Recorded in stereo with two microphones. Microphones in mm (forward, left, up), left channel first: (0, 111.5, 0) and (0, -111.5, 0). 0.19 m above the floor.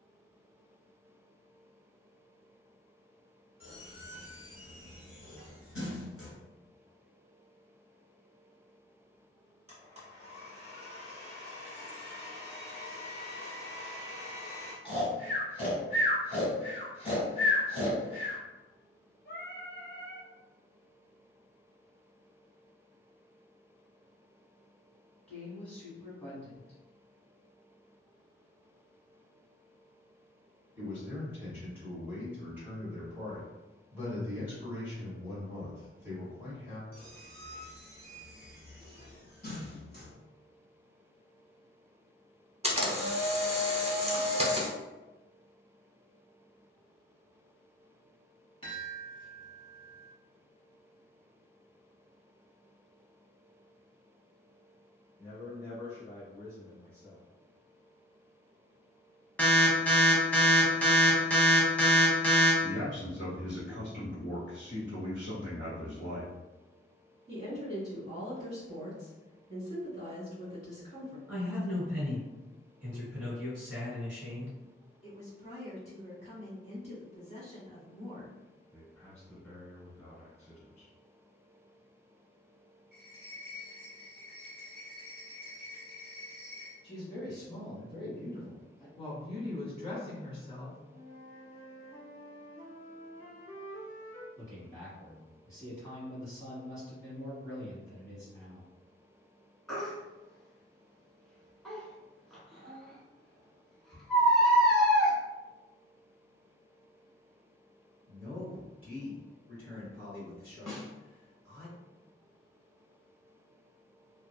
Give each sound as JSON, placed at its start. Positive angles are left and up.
{"t": 3.6, "sound": "a squeak", "side_deg": 65, "distance_m": 1.2}
{"t": 9.7, "sound": "a blender", "side_deg": -30, "distance_m": 1.3}
{"t": 14.8, "sound": "snoring", "side_deg": 25, "distance_m": 1.3}
{"t": 19.2, "sound": "singing", "side_deg": 55, "distance_m": 0.8}
{"t": 25.3, "sound": "a woman speaking", "side_deg": 5, "distance_m": 1.0}
{"t": 30.8, "sound": "a man speaking", "side_deg": -10, "distance_m": 1.9}
{"t": 36.9, "sound": "a squeak", "side_deg": 40, "distance_m": 0.8}
{"t": 42.6, "sound": "a camera shutter", "side_deg": -30, "distance_m": 0.5}
{"t": 48.6, "sound": "a chime", "side_deg": 20, "distance_m": 1.3}
{"t": 55.2, "sound": "a man speaking", "side_deg": -10, "distance_m": 1.2}
{"t": 59.4, "sound": "an alarm", "side_deg": 5, "distance_m": 0.7}
{"t": 62.6, "sound": "a man speaking", "side_deg": 35, "distance_m": 1.2}
{"t": 67.3, "sound": "a woman speaking", "side_deg": -25, "distance_m": 1.9}
{"t": 71.3, "sound": "a man speaking", "side_deg": -5, "distance_m": 2.0}
{"t": 75.0, "sound": "a woman speaking", "side_deg": 30, "distance_m": 1.3}
{"t": 78.7, "sound": "a man speaking", "side_deg": 5, "distance_m": 1.7}
{"t": 82.9, "sound": "a bell", "side_deg": -40, "distance_m": 1.5}
{"t": 86.8, "sound": "a man speaking", "side_deg": 15, "distance_m": 1.8}
{"t": 89.0, "sound": "a woman speaking", "side_deg": 25, "distance_m": 1.2}
{"t": 90.9, "sound": "a flute", "side_deg": 25, "distance_m": 1.2}
{"t": 94.4, "sound": "a man speaking", "side_deg": 15, "distance_m": 1.3}
{"t": 99.7, "sound": "a baby crying", "side_deg": 0, "distance_m": 1.0}
{"t": 108.1, "sound": "a man speaking", "side_deg": -10, "distance_m": 1.8}
{"t": 110.7, "sound": "a snare drum", "side_deg": 5, "distance_m": 1.3}